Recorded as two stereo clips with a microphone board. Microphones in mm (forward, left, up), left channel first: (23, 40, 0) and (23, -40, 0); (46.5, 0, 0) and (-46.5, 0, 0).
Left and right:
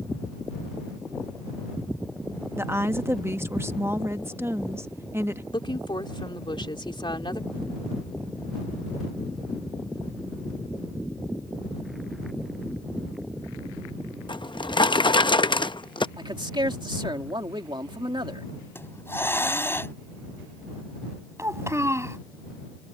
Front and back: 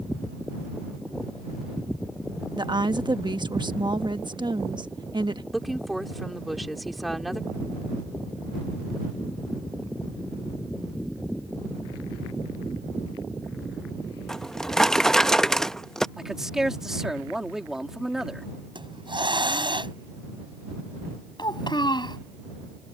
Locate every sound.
2.6 s a woman speaking: 145° right
5.5 s a woman speaking: 90° left
14.3 s a drawer: 85° left
16.2 s a man speaking: 95° right
18.8 s a hiss: 150° left
21.4 s a child speaking: 35° right